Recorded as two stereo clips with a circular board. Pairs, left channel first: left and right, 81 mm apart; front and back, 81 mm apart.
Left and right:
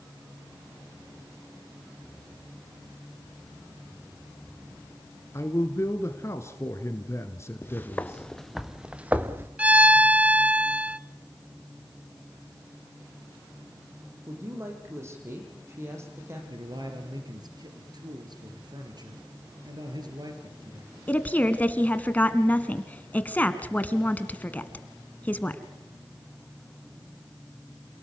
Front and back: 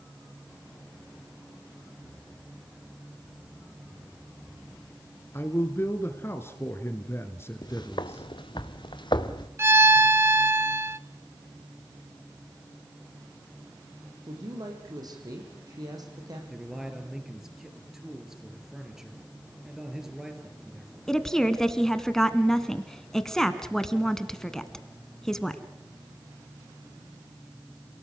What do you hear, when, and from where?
5.3 s a man speaking: 45° left, 1.6 m
7.6 s footsteps: 30° left, 1.6 m; by 9.5 s 30° right, 1.7 m
9.6 s a violin: 150° right, 0.6 m
14.3 s a woman speaking: 145° right, 6 m
16.5 s a man speaking: 95° right, 3 m
21.1 s a woman speaking: 70° left, 1.3 m